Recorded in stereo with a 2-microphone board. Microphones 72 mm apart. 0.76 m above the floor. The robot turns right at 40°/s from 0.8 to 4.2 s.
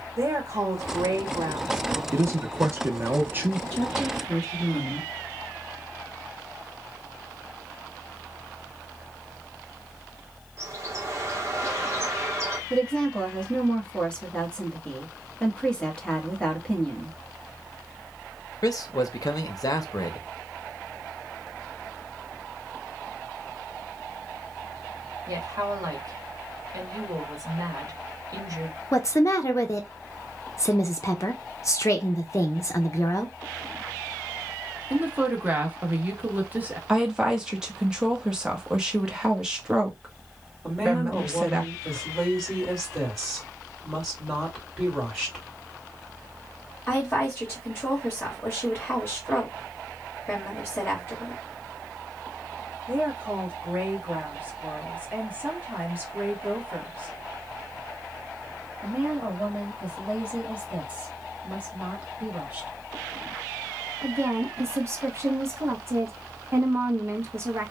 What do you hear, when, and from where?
0.2 s a woman speaking: 125° right, 0.9 m; by 2.0 s 75° right, 0.9 m
2.1 s a man speaking: 95° right, 0.7 m; by 3.6 s 40° right, 0.7 m
3.7 s a woman speaking: 20° left (ahead or behind), 1.6 m; by 5.1 s centre (ahead or behind), 1.6 m
10.6 s a bird: 40° right (ahead or behind), 0.8 m
12.7 s a woman speaking: 10° left (ahead or behind), 1.0 m
18.6 s a man speaking: 55° left (ahead or behind), 0.7 m
25.3 s a woman speaking: 55° right (ahead or behind), 1.2 m
28.9 s a woman speaking: 40° left (ahead or behind), 0.5 m
34.9 s a woman speaking: 25° right (ahead or behind), 0.8 m
36.9 s a woman speaking: 10° right (ahead or behind), 0.8 m
40.6 s a woman speaking: 5° right (ahead or behind), 1.9 m
46.9 s a woman speaking: 30° left (ahead or behind), 1.6 m
52.9 s a woman speaking: 25° right (ahead or behind), 1.4 m
58.8 s a woman speaking: 20° right (ahead or behind), 1.3 m
64.0 s a woman speaking: 40° right (ahead or behind), 0.6 m